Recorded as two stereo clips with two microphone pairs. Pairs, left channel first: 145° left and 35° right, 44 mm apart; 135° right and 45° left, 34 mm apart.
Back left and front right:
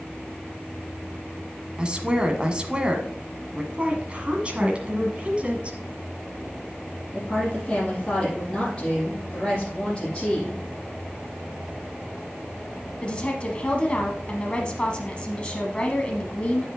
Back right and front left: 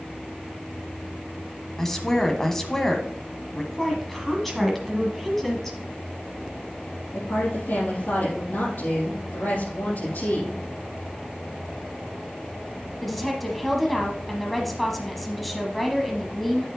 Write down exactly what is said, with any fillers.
I swear it, I swear it. We're quite contrite and repentant. The part of the family thought it would not do. The rest wanted tea. The detective held it out, and the red spots on it seemed to show brighter in the gleam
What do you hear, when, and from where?
1.8 s a woman speaking: 70° right, 1.1 m
3.7 s a woman speaking: 55° right, 1.6 m
7.1 s a woman speaking: 150° right, 5 m
13.0 s a woman speaking: 150° left, 1.0 m